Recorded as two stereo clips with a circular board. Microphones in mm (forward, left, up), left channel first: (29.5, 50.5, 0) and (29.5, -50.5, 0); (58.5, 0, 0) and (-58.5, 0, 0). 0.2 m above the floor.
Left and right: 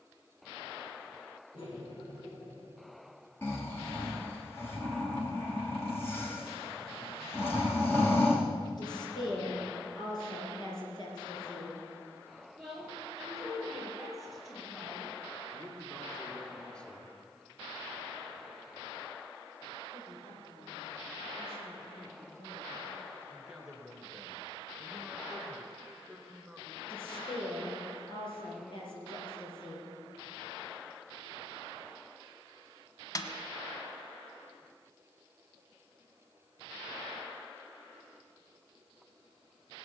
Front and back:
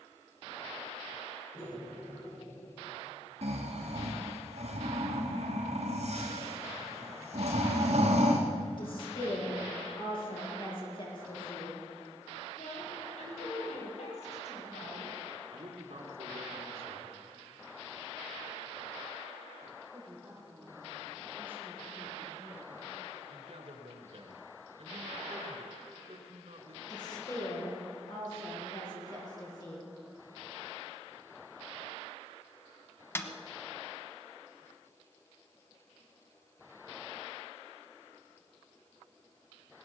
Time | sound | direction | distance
1.5 | cutlery clinking | 50° left | 6.5 m
3.4 | snoring | 155° left | 3 m
8.8 | a woman speaking | 45° left | 5 m
12.6 | a woman speaking | straight ahead | 6.5 m
15.5 | a man speaking | 170° left | 2.5 m
19.9 | a woman speaking | 105° left | 5.5 m
23.3 | a man speaking | 175° right | 1.9 m
26.9 | a woman speaking | 55° left | 5.5 m
33.1 | a snare drum | 60° left | 1.2 m